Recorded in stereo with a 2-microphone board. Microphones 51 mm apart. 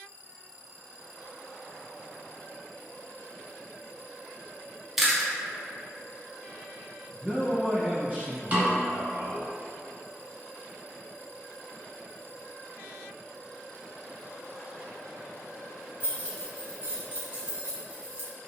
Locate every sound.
5.0 s chewing: centre (ahead or behind), 0.6 m
7.1 s a man speaking: 25° right (ahead or behind), 1.1 m
8.5 s a snare drum: 30° right (ahead or behind), 0.9 m
16.0 s keys jangling: 30° right (ahead or behind), 1.2 m